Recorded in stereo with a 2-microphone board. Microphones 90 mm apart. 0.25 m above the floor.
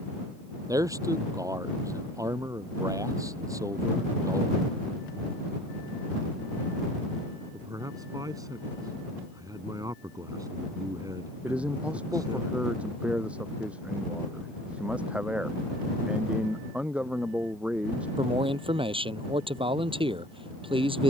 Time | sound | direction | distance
0.7 | a man speaking | 40° right (ahead or behind) | ?
7.5 | a man speaking | 45° right (ahead or behind) | ?
11.4 | a man speaking | 15° right (ahead or behind) | ?
18.2 | a man speaking | 75° right (ahead or behind) | ?